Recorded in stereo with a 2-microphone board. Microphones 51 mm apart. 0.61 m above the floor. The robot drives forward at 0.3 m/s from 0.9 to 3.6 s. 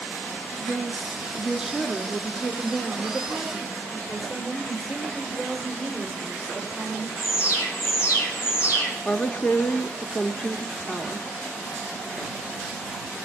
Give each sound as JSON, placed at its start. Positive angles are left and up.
{"t": 0.6, "sound": "a woman speaking", "side_deg": -10, "distance_m": 0.8}
{"t": 7.2, "sound": "an alarm", "side_deg": 65, "distance_m": 4.0}
{"t": 9.1, "sound": "a woman speaking", "side_deg": 30, "distance_m": 0.6}